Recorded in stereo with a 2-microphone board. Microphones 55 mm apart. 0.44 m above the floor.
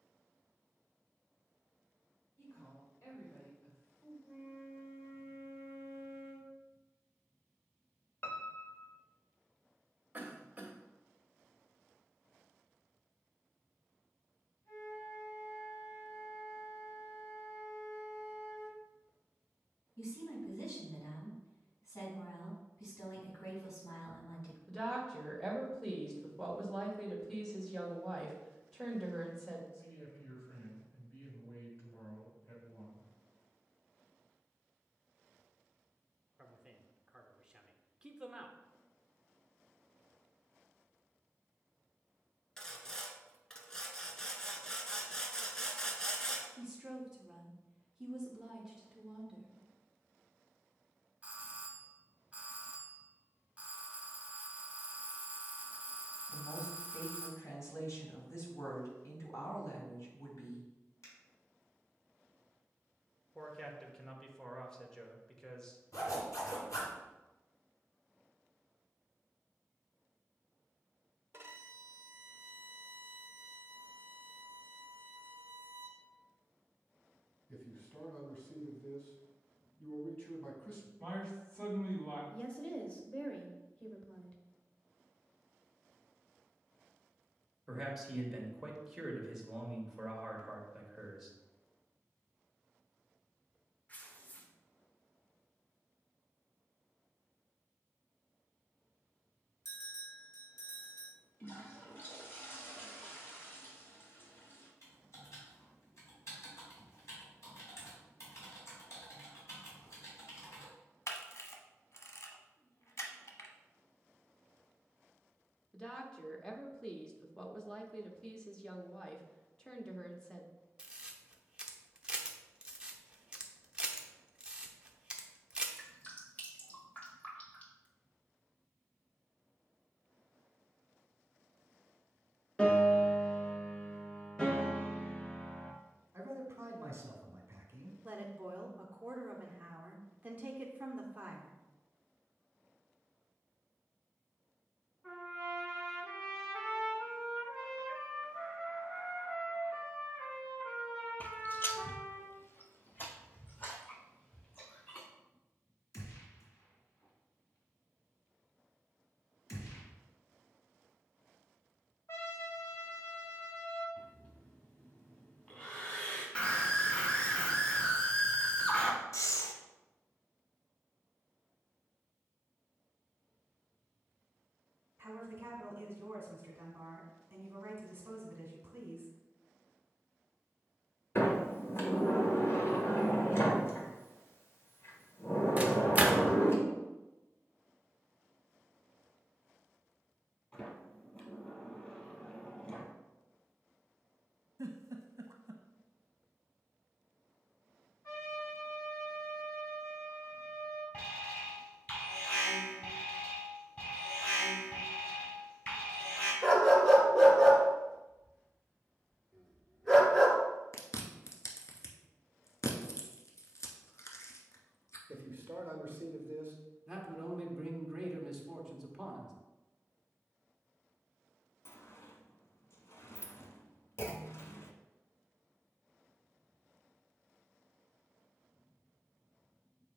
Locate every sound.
2.4 s a woman speaking: 55° left (ahead or behind), 2.5 m
4.2 s a flute: 15° right (ahead or behind), 1.7 m
8.2 s a piano: 45° left (ahead or behind), 0.7 m
10.1 s a cough: 25° right (ahead or behind), 1.4 m
14.7 s a flute: 45° left (ahead or behind), 3 m
20.0 s a woman speaking: 70° left (ahead or behind), 3 m
24.7 s a woman speaking: 5° left (ahead or behind), 1.5 m
29.7 s a man speaking: 50° left (ahead or behind), 2.5 m
36.4 s a man speaking: 15° right (ahead or behind), 0.8 m
42.6 s sawing: 10° left (ahead or behind), 1.0 m
46.6 s a woman speaking: 10° right (ahead or behind), 0.9 m
51.2 s a doorbell: 20° right (ahead or behind), 1.2 m
56.3 s a woman speaking: 70° left (ahead or behind), 2.5 m
61.0 s a finger snap: 65° left (ahead or behind), 3 m
63.4 s a man speaking: 10° left (ahead or behind), 1.0 m
65.9 s a zipper: 80° left, 2.5 m
71.3 s a violin: 45° right (ahead or behind), 0.8 m
77.5 s a man speaking: 40° left (ahead or behind), 3 m
81.0 s a man speaking: 15° left (ahead or behind), 1.8 m
82.3 s a woman speaking: 25° left (ahead or behind), 1.3 m
87.7 s a man speaking: 5° right (ahead or behind), 1.4 m
93.9 s tearing paper: 30° left (ahead or behind), 1.0 m
99.7 s a bell: 65° left (ahead or behind), 3 m
101.4 s a toilet flushing: 40° left (ahead or behind), 1.4 m
104.8 s typing on a keyboard: 60° left (ahead or behind), 2.5 m
111.1 s a camera shutter: 60° left (ahead or behind), 0.9 m
115.7 s a woman speaking: 15° left (ahead or behind), 0.8 m
120.8 s a camera shutter: 15° right (ahead or behind), 0.8 m
125.8 s dripping: 25° left (ahead or behind), 1.5 m
132.6 s a piano: 15° left (ahead or behind), 1.2 m
136.1 s a man speaking: 50° right (ahead or behind), 1.4 m
138.0 s a woman speaking: 25° right (ahead or behind), 0.8 m
145.0 s a trumpet: 5° left (ahead or behind), 1.8 m
151.2 s footsteps: 30° left (ahead or behind), 0.5 m
155.9 s a gunshot: 70° left (ahead or behind), 2.5 m
162.1 s a trumpet: 55° left (ahead or behind), 1.5 m
164.0 s breathing: 35° left (ahead or behind), 2 m
166.3 s a scream: 20° left (ahead or behind), 1.3 m
169.1 s breathing: 80° left, 0.7 m
175.0 s a woman speaking: 45° right (ahead or behind), 2.0 m
181.2 s a sliding door: 50° left (ahead or behind), 1.4 m
185.6 s a microwave: 25° right (ahead or behind), 0.7 m
190.5 s a sliding door: 25° left (ahead or behind), 1.6 m
194.6 s a giggle: 90° right, 0.9 m
198.0 s a trumpet: 60° left (ahead or behind), 2.5 m
200.9 s an alarm: 35° left (ahead or behind), 2.5 m
206.4 s a dog barking: 5° left (ahead or behind), 1.9 m
210.7 s chewing: 65° left (ahead or behind), 0.9 m
215.1 s a man speaking: 40° right (ahead or behind), 1.2 m
216.9 s a man speaking: 10° right (ahead or behind), 1.1 m
221.7 s a sliding door: 55° left (ahead or behind), 0.6 m
224.0 s a clunk: 55° left (ahead or behind), 0.8 m